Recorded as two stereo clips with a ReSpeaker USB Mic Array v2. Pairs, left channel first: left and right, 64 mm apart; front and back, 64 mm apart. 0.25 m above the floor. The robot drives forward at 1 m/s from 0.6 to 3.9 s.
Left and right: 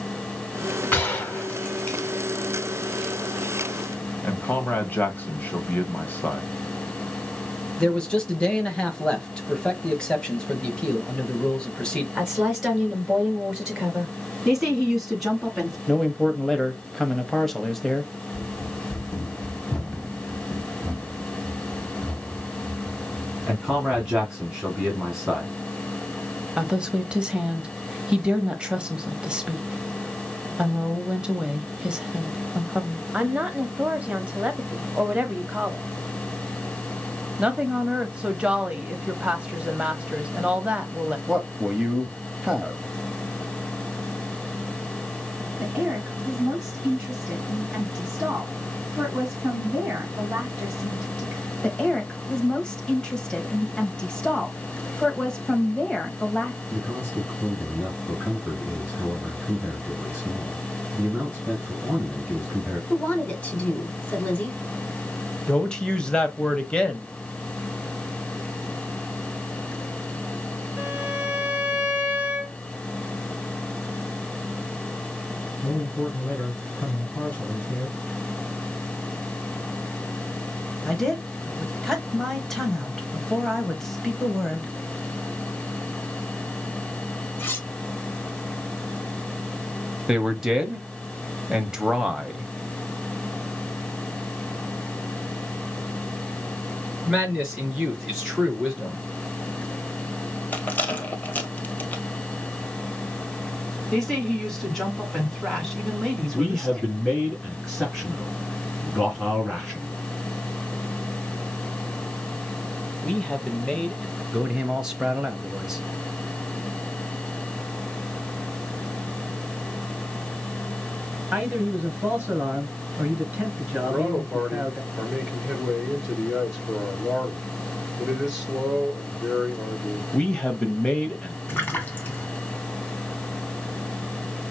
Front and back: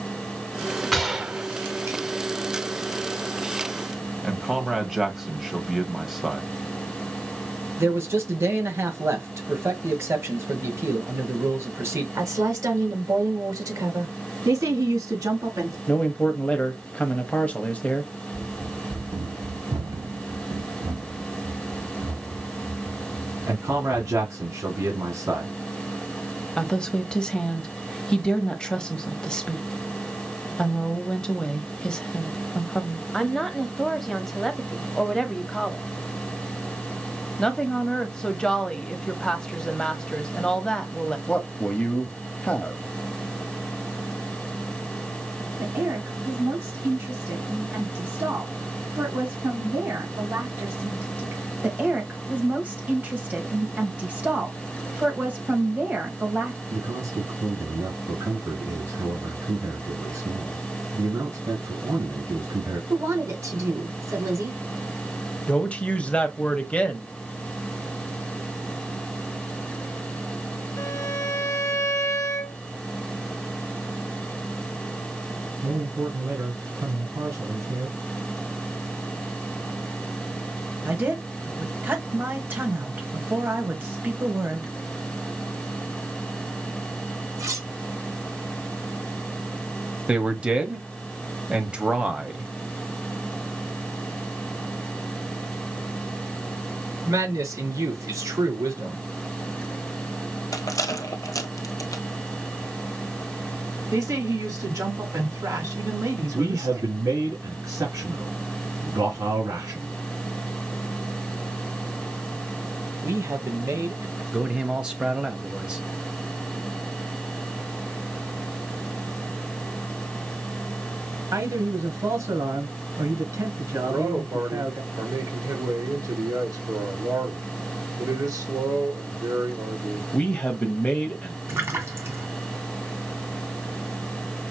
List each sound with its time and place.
0.9 s a gunshot: 75° left, 1.0 m; by 2.0 s 155° left, 1.4 m
4.2 s a man speaking: 100° left, 1.3 m
7.8 s a man speaking: 160° left, 1.3 m
12.2 s a woman speaking: 165° right, 3.5 m
14.4 s a woman speaking: straight behind, 2.5 m
15.9 s a man speaking: 15° left, 1.1 m
18.3 s running footsteps: 85° left, 0.8 m; by 24.5 s 155° right, 4 m
23.5 s a man speaking: 165° right, 1.9 m
26.6 s a woman speaking: 50° right, 1.0 m
33.1 s a woman speaking: 75° right, 1.0 m
37.4 s a woman speaking: 55° right, 1.0 m
41.3 s a man speaking: 30° right, 1.1 m
45.6 s a woman speaking: 160° right, 1.9 m
51.6 s a woman speaking: 150° left, 1.5 m
56.7 s a man speaking: 160° right, 3 m
62.9 s a woman speaking: 160° left, 2.5 m
65.5 s a woman speaking: 35° left, 1.1 m
70.8 s a violin: 30° right, 0.8 m
75.6 s a man speaking: 155° left, 2.5 m
80.8 s a woman speaking: 170° left, 1.3 m
87.4 s cutlery clinking: 150° left, 2.0 m
90.1 s a man speaking: 145° right, 1.2 m
97.0 s a man speaking: 170° right, 4 m
100.5 s a rattle: 30° left, 1.1 m
103.9 s a woman speaking: 175° left, 3 m
106.3 s a man speaking: 175° left, 3.5 m
113.0 s a man speaking: 165° left, 1.4 m
114.3 s a man speaking: 140° right, 0.9 m
121.3 s a man speaking: 155° right, 3 m
123.8 s a man speaking: 170° right, 4.5 m
130.1 s a man speaking: 35° left, 1.0 m
131.5 s a splash: 145° left, 1.7 m